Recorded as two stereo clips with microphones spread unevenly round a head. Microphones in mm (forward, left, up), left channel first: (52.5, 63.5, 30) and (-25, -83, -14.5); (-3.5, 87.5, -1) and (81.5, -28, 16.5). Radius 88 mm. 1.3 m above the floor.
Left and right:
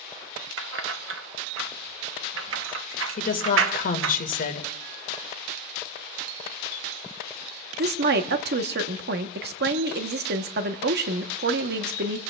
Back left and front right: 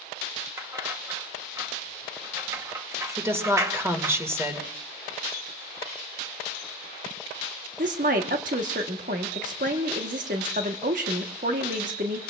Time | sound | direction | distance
0.6 | keys jangling | 120° right | 0.9 m
3.2 | a woman speaking | 20° left | 2 m
7.8 | a woman speaking | 100° right | 1.2 m